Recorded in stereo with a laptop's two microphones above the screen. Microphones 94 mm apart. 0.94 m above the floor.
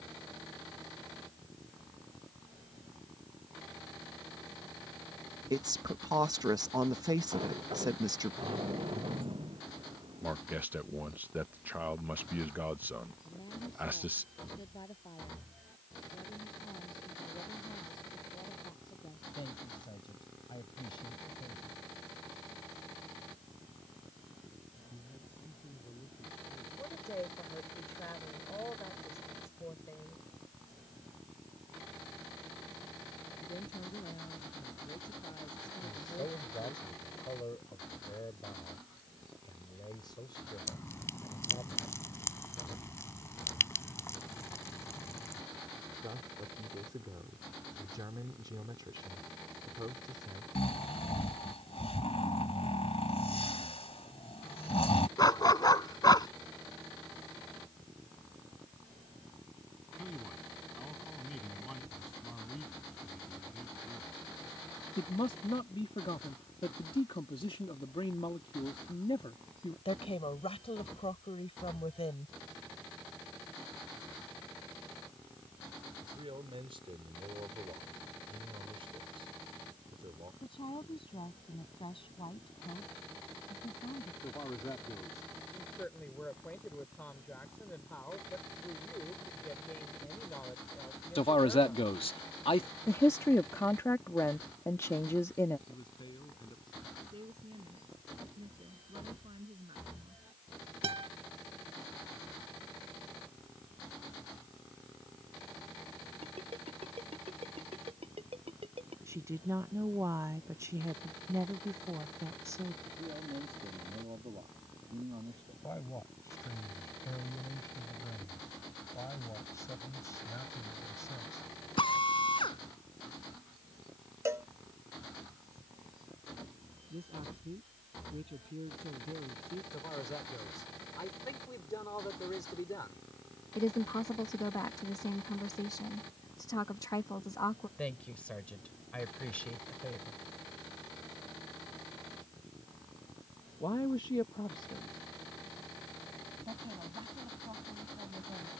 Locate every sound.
5.5 s a woman speaking: 40° right (ahead or behind)
7.3 s a sliding door: 65° right (ahead or behind)
10.2 s a man speaking: 20° right (ahead or behind)
13.2 s a woman speaking: 50° left (ahead or behind)
19.4 s a woman speaking: 55° left (ahead or behind)
24.9 s a man speaking: 20° left (ahead or behind)
26.8 s a woman speaking: 30° left (ahead or behind)
33.4 s a woman speaking: 50° left (ahead or behind)
35.8 s a man speaking: 50° left (ahead or behind)
40.7 s dripping: 30° left (ahead or behind)
46.0 s a man speaking: 45° right (ahead or behind)
50.5 s snoring: 85° left
55.2 s a dog barking: 40° left (ahead or behind)
60.0 s a man speaking: centre (ahead or behind)
65.0 s a man speaking: 60° left (ahead or behind)
69.8 s a woman speaking: 85° left
76.0 s a man speaking: 65° right (ahead or behind)
80.4 s a woman speaking: 65° left (ahead or behind)
84.2 s a man speaking: 35° left (ahead or behind)
85.5 s a woman speaking: 20° left (ahead or behind)
91.2 s a man speaking: 70° left (ahead or behind)
92.9 s a woman speaking: 30° left (ahead or behind)
95.7 s a man speaking: 50° left (ahead or behind)
97.1 s a woman speaking: 60° right (ahead or behind)
100.8 s a guitar: 75° right (ahead or behind)
106.2 s a ringtone: 85° right
109.1 s a woman speaking: 30° right (ahead or behind)
112.8 s a man speaking: 70° right (ahead or behind)
115.6 s a man speaking: 30° left (ahead or behind)
121.8 s a drill: 60° left (ahead or behind)
124.2 s a cowbell: 30° right (ahead or behind)
126.9 s a man speaking: 90° right
129.7 s a man speaking: 40° left (ahead or behind)
133.6 s a woman speaking: 40° left (ahead or behind)
137.8 s a woman speaking: 15° left (ahead or behind)
143.6 s a woman speaking: 45° left (ahead or behind)
146.4 s a woman speaking: 55° right (ahead or behind)